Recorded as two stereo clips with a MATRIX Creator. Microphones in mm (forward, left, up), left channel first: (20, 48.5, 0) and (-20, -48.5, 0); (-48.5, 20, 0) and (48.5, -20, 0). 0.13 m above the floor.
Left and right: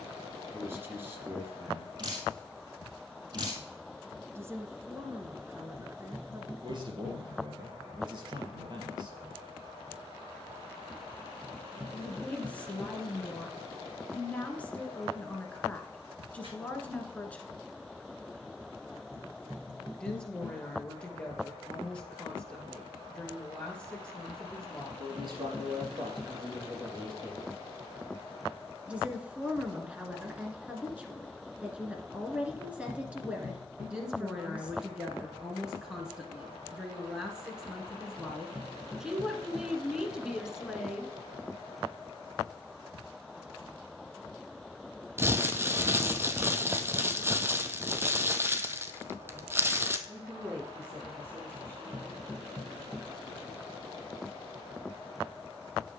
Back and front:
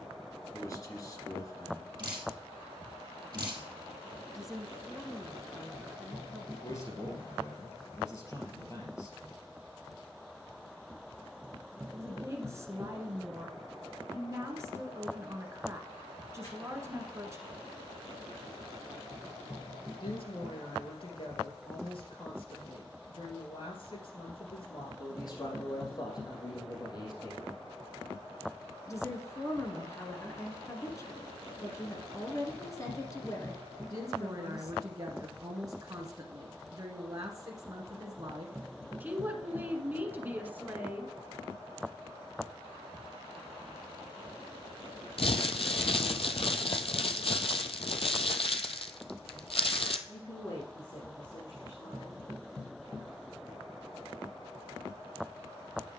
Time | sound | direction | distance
0.5 | a man speaking | 170° right | 2 m
2.0 | dripping | 70° right | 2.5 m
4.3 | a woman speaking | 105° right | 1.1 m
6.6 | a man speaking | 145° right | 3 m
11.9 | a woman speaking | 5° left | 1.4 m
16.4 | chopping | 150° right | 2.5 m
20.0 | a woman speaking | 145° left | 2 m
25.0 | a man speaking | 155° right | 3.5 m
28.9 | a woman speaking | straight behind | 1.5 m
33.9 | a woman speaking | 35° right | 1.5 m
39.0 | a woman speaking | 40° right | 1.3 m
45.2 | crumpling | straight behind | 0.6 m
50.1 | a woman speaking | 160° right | 2.5 m